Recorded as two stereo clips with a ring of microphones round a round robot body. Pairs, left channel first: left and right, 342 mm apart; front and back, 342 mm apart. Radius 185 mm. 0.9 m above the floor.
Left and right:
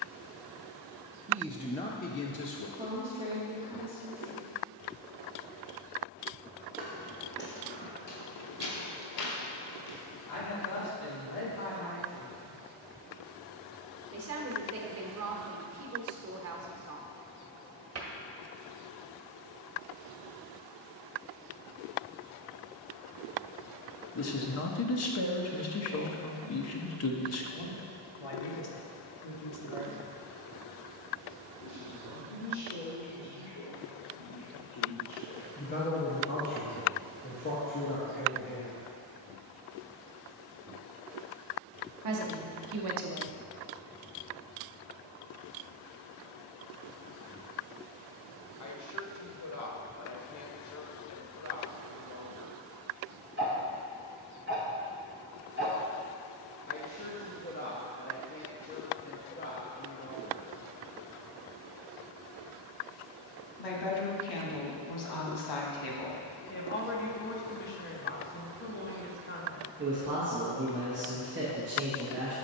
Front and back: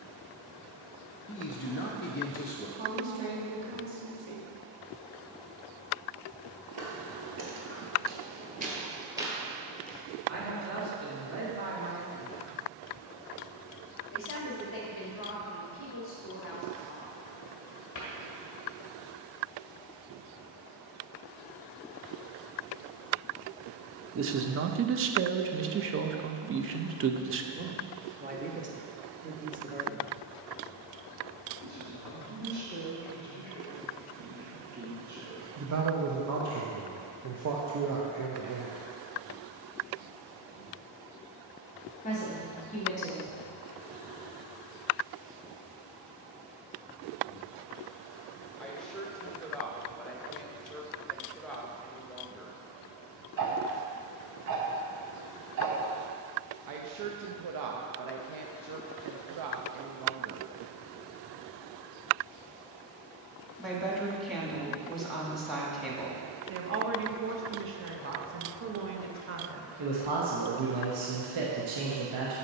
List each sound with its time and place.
1.3 s a man speaking: 40° right, 0.5 m; by 2.7 s 70° left, 0.7 m
2.8 s a woman speaking: 170° right, 1.6 m
6.8 s footsteps: 175° right, 1.4 m; by 10.0 s 85° left, 1.7 m
10.3 s a man speaking: 135° left, 2 m
14.1 s a woman speaking: 50° right, 1.0 m
17.9 s a cupboard door: 45° right, 0.9 m
24.1 s a man speaking: 130° left, 0.6 m
27.5 s a man speaking: 110° left, 1.1 m
31.6 s a man speaking: 140° left, 2 m
35.6 s a man speaking: 150° left, 0.7 m
42.0 s a woman speaking: 70° right, 0.8 m
48.6 s a woman speaking: 85° left, 1.0 m
53.4 s ticking: 150° right, 0.8 m
56.7 s a woman speaking: 155° left, 0.6 m
63.6 s a woman speaking: 90° left, 1.5 m
66.5 s a woman speaking: 145° left, 0.9 m
69.8 s a man speaking: 150° right, 0.8 m